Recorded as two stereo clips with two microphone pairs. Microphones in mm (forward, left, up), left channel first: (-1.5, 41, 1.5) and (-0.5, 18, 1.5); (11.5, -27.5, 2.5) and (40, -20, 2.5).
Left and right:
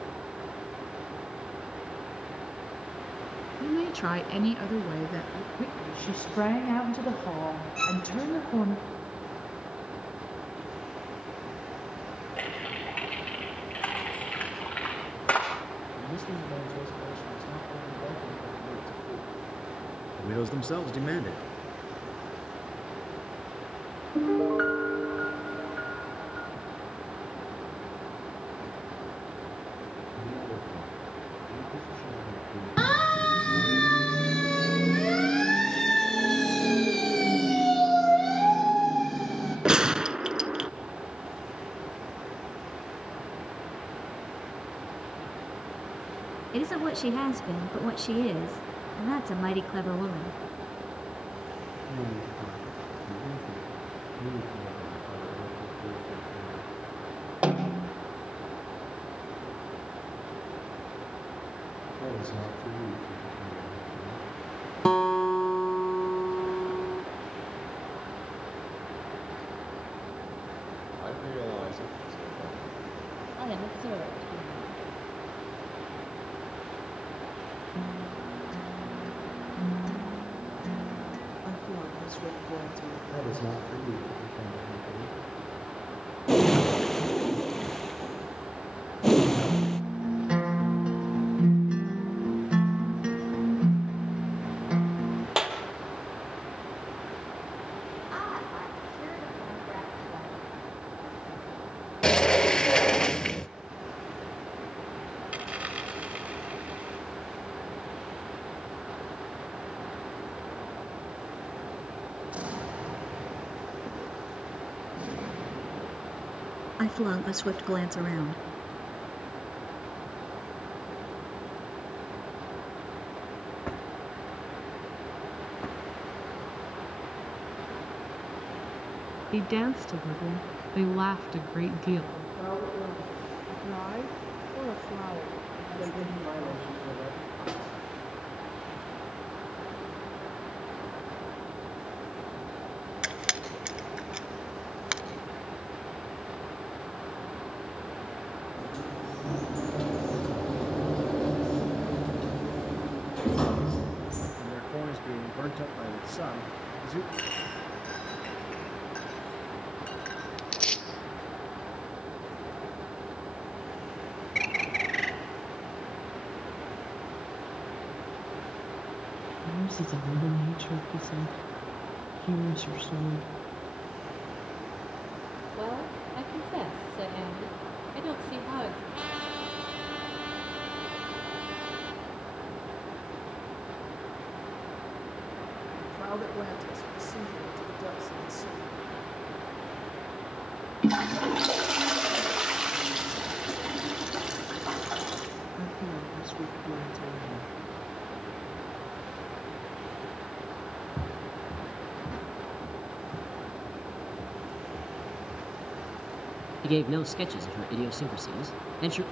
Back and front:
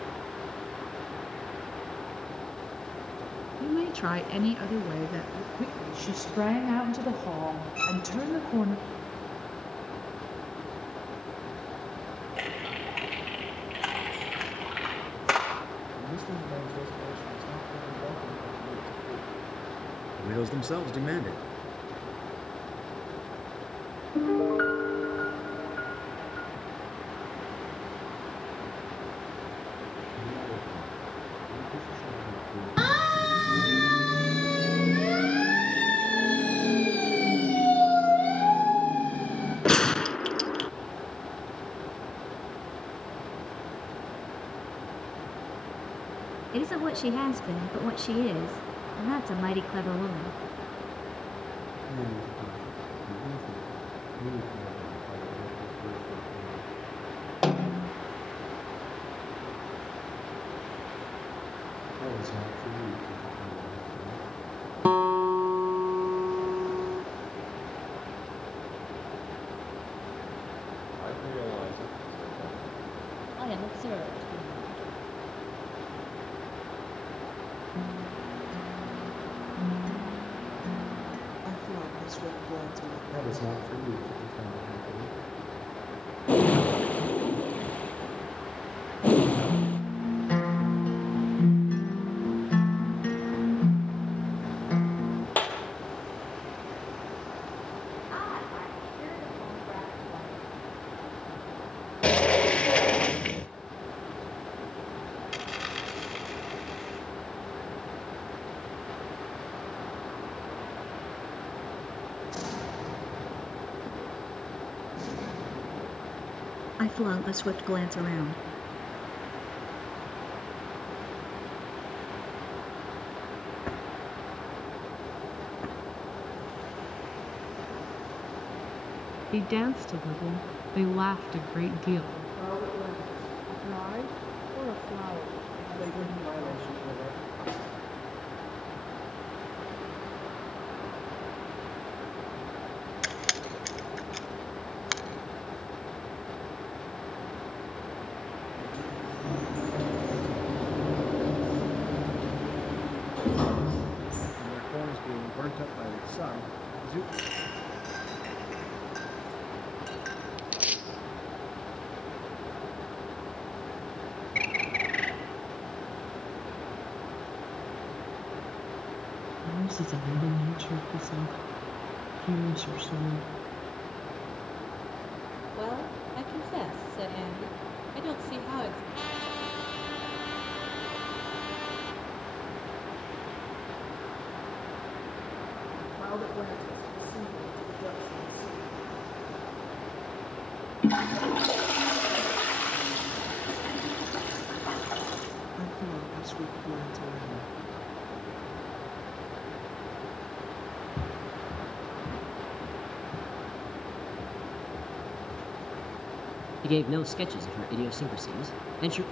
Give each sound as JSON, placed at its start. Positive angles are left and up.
{"t": 3.6, "sound": "a woman speaking", "azimuth_deg": -145, "distance_m": 1.2}
{"t": 5.5, "sound": "a woman speaking", "azimuth_deg": 110, "distance_m": 6.0}
{"t": 7.8, "sound": "a violin", "azimuth_deg": 145, "distance_m": 0.5}
{"t": 12.4, "sound": "typing on a keyboard", "azimuth_deg": 105, "distance_m": 7.0}
{"t": 16.0, "sound": "a man speaking", "azimuth_deg": 85, "distance_m": 5.0}
{"t": 20.2, "sound": "a man speaking", "azimuth_deg": 70, "distance_m": 2.0}
{"t": 24.1, "sound": "a piano", "azimuth_deg": -135, "distance_m": 2.5}
{"t": 30.2, "sound": "a man speaking", "azimuth_deg": 125, "distance_m": 8.0}
{"t": 32.8, "sound": "a siren", "azimuth_deg": 80, "distance_m": 2.5}
{"t": 39.6, "sound": "a gunshot", "azimuth_deg": -115, "distance_m": 0.7}
{"t": 46.5, "sound": "a woman speaking", "azimuth_deg": 155, "distance_m": 1.4}
{"t": 51.9, "sound": "a man speaking", "azimuth_deg": -115, "distance_m": 9.5}
{"t": 57.4, "sound": "a snare drum", "azimuth_deg": -80, "distance_m": 4.0}
{"t": 62.0, "sound": "a man speaking", "azimuth_deg": 125, "distance_m": 8.5}
{"t": 64.8, "sound": "a guitar", "azimuth_deg": 35, "distance_m": 1.7}
{"t": 71.0, "sound": "a man speaking", "azimuth_deg": -155, "distance_m": 6.0}
{"t": 73.4, "sound": "a woman speaking", "azimuth_deg": -80, "distance_m": 4.5}
{"t": 77.8, "sound": "a guitar", "azimuth_deg": -30, "distance_m": 2.0}
{"t": 81.5, "sound": "a woman speaking", "azimuth_deg": 115, "distance_m": 5.0}
{"t": 83.1, "sound": "a man speaking", "azimuth_deg": 115, "distance_m": 9.0}
{"t": 86.3, "sound": "a whoosh", "azimuth_deg": 165, "distance_m": 0.6}
{"t": 89.5, "sound": "a guitar", "azimuth_deg": -125, "distance_m": 3.0}
{"t": 95.4, "sound": "a clap", "azimuth_deg": -155, "distance_m": 3.0}
{"t": 98.1, "sound": "a woman speaking", "azimuth_deg": -150, "distance_m": 7.5}
{"t": 102.0, "sound": "a sliding door", "azimuth_deg": 150, "distance_m": 0.5}
{"t": 105.3, "sound": "a dropped coin", "azimuth_deg": -80, "distance_m": 8.0}
{"t": 112.3, "sound": "an explosion", "azimuth_deg": -80, "distance_m": 5.0}
{"t": 116.8, "sound": "a woman speaking", "azimuth_deg": -140, "distance_m": 1.5}
{"t": 123.7, "sound": "a drawer", "azimuth_deg": 140, "distance_m": 3.0}
{"t": 129.3, "sound": "a woman speaking", "azimuth_deg": -40, "distance_m": 1.0}
{"t": 132.1, "sound": "a woman speaking", "azimuth_deg": 125, "distance_m": 10.0}
{"t": 133.5, "sound": "a woman speaking", "azimuth_deg": 10, "distance_m": 2.0}
{"t": 135.6, "sound": "a man speaking", "azimuth_deg": -85, "distance_m": 8.5}
{"t": 137.5, "sound": "a snare drum", "azimuth_deg": -140, "distance_m": 5.5}
{"t": 143.0, "sound": "a camera shutter", "azimuth_deg": -80, "distance_m": 1.3}
{"t": 148.6, "sound": "a sliding door", "azimuth_deg": 145, "distance_m": 4.5}
{"t": 154.4, "sound": "a man speaking", "azimuth_deg": 175, "distance_m": 2.0}
{"t": 157.1, "sound": "a clink", "azimuth_deg": 120, "distance_m": 7.0}
{"t": 160.4, "sound": "tearing paper", "azimuth_deg": 45, "distance_m": 0.9}
{"t": 164.3, "sound": "a bird", "azimuth_deg": 165, "distance_m": 2.0}
{"t": 169.4, "sound": "a woman speaking", "azimuth_deg": 70, "distance_m": 3.0}
{"t": 175.6, "sound": "a woman speaking", "azimuth_deg": -90, "distance_m": 4.5}
{"t": 178.9, "sound": "a trumpet", "azimuth_deg": -105, "distance_m": 4.0}
{"t": 185.8, "sound": "a woman speaking", "azimuth_deg": -170, "distance_m": 6.5}
{"t": 190.8, "sound": "a toilet flushing", "azimuth_deg": -150, "distance_m": 5.0}
{"t": 195.6, "sound": "a woman speaking", "azimuth_deg": -85, "distance_m": 2.0}
{"t": 201.0, "sound": "footsteps", "azimuth_deg": -155, "distance_m": 0.9}
{"t": 206.6, "sound": "a man speaking", "azimuth_deg": 165, "distance_m": 1.0}